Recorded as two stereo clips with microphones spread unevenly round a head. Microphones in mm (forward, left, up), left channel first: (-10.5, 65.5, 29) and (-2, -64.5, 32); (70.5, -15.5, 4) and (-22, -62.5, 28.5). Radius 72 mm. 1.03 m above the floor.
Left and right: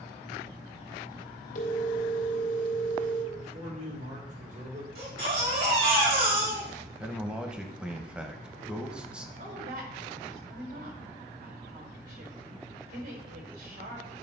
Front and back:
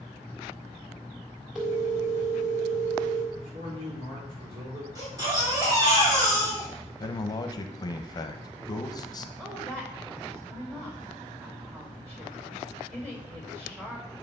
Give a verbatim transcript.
Before New March was over, etymologically, in fact, ghosts. Oh, that. I'm not. Oh, Chip. Give me a sharp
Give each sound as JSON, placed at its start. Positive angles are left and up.
{"t": 1.6, "sound": "a phone ringing", "azimuth_deg": 120, "distance_m": 1.7}
{"t": 3.3, "sound": "a man speaking", "azimuth_deg": -115, "distance_m": 2.5}
{"t": 5.0, "sound": "a baby crying", "azimuth_deg": -95, "distance_m": 3.5}
{"t": 7.0, "sound": "a man speaking", "azimuth_deg": -5, "distance_m": 0.9}
{"t": 9.4, "sound": "a woman speaking", "azimuth_deg": -85, "distance_m": 3.5}